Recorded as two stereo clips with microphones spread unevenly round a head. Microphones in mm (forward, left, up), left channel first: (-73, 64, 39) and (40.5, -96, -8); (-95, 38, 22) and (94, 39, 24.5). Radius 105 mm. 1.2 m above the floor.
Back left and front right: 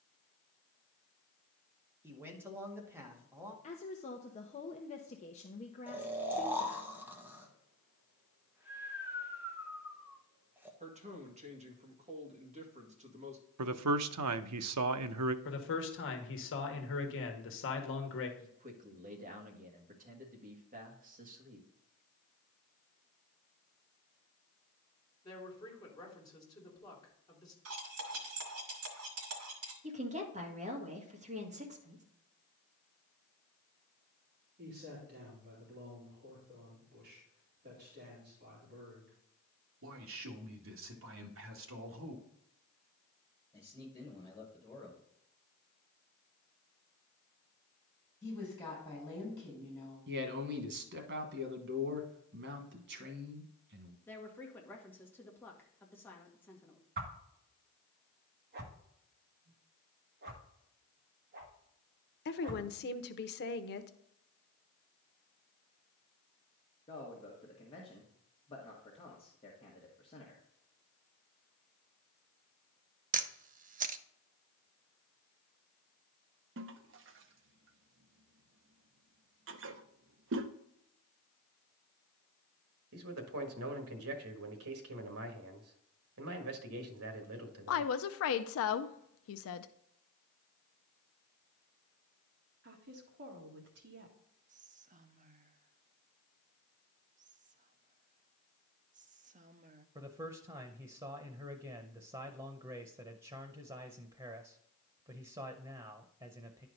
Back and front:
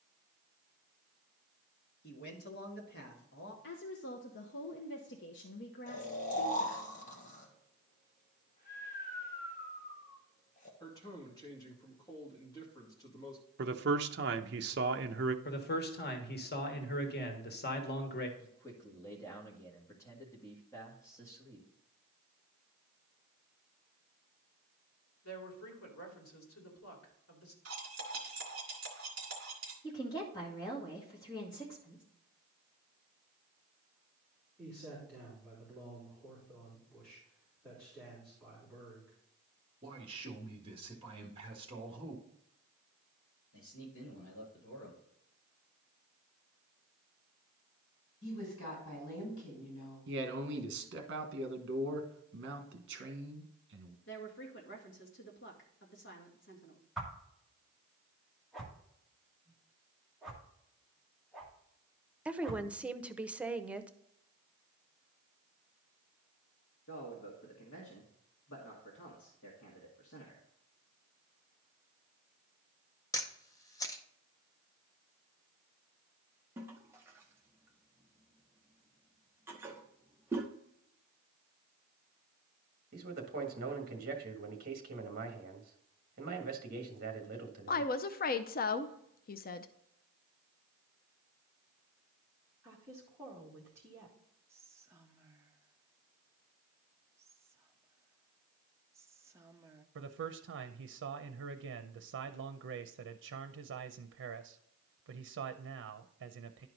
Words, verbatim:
He went along the path all... As a result of the whole investigation, we grasped two facts. Her tone changing from cold indifference to the most... For the first time, he saw in her... For the first time, he saw in her again the sidelong grave. He quickly lay down again and pretended to be fast asleep. There were frequent references to the pluck of this... You can get by railway for three and sixpence. He sat down by the blown hawthorn bush that stands by the burg. Why show me this if I am past all hope? I sneaked in when I left the door open. He was got by Lambkin, you know. He had only to step out the other door, mount the train, and... There were frequent references to the pluck of the silent sentinels. Everyone seemed to be saying it. Dahl would vote for the convention, but not for Thomas, their candidate for senator. These were the points no one conjectured when the case came into my hands, and my investigations added little to them. I was afraid so, he said. Half his quarrel with T F. Summer. Summer. Summer. For the first time, he saw in her again the sidelong grace that had charmed his eyes in Paris, but he saw it now as in a picture.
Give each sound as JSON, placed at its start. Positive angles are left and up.
{"t": 2.0, "sound": "a man speaking", "azimuth_deg": -135, "distance_m": 1.8}
{"t": 3.6, "sound": "a woman speaking", "azimuth_deg": -175, "distance_m": 0.9}
{"t": 5.9, "sound": "snoring", "azimuth_deg": -130, "distance_m": 1.4}
{"t": 10.8, "sound": "a man speaking", "azimuth_deg": -110, "distance_m": 2.0}
{"t": 13.6, "sound": "a man speaking", "azimuth_deg": -45, "distance_m": 0.6}
{"t": 15.4, "sound": "a man speaking", "azimuth_deg": 150, "distance_m": 1.3}
{"t": 18.4, "sound": "a man speaking", "azimuth_deg": -100, "distance_m": 1.7}
{"t": 25.2, "sound": "a woman speaking", "azimuth_deg": -165, "distance_m": 3.0}
{"t": 27.6, "sound": "cutlery clinking", "azimuth_deg": -50, "distance_m": 2.5}
{"t": 29.8, "sound": "a woman speaking", "azimuth_deg": -105, "distance_m": 2.0}
{"t": 34.6, "sound": "a man speaking", "azimuth_deg": -95, "distance_m": 3.5}
{"t": 39.8, "sound": "a man speaking", "azimuth_deg": -65, "distance_m": 1.6}
{"t": 43.5, "sound": "a man speaking", "azimuth_deg": -160, "distance_m": 5.0}
{"t": 48.2, "sound": "a woman speaking", "azimuth_deg": -155, "distance_m": 5.0}
{"t": 50.1, "sound": "a man speaking", "azimuth_deg": -35, "distance_m": 1.4}
{"t": 54.1, "sound": "a woman speaking", "azimuth_deg": -155, "distance_m": 2.0}
{"t": 57.0, "sound": "a whoosh", "azimuth_deg": -90, "distance_m": 1.6}
{"t": 62.2, "sound": "a woman speaking", "azimuth_deg": 85, "distance_m": 0.7}
{"t": 66.9, "sound": "a man speaking", "azimuth_deg": -170, "distance_m": 1.6}
{"t": 73.1, "sound": "a camera shutter", "azimuth_deg": -105, "distance_m": 0.6}
{"t": 76.6, "sound": "a toilet flushing", "azimuth_deg": -80, "distance_m": 0.7}
{"t": 82.9, "sound": "a man speaking", "azimuth_deg": -50, "distance_m": 1.5}
{"t": 87.7, "sound": "a woman speaking", "azimuth_deg": 140, "distance_m": 0.5}
{"t": 92.6, "sound": "a woman speaking", "azimuth_deg": -75, "distance_m": 2.0}
{"t": 94.5, "sound": "whispering", "azimuth_deg": -75, "distance_m": 0.7}
{"t": 100.0, "sound": "a man speaking", "azimuth_deg": 15, "distance_m": 0.6}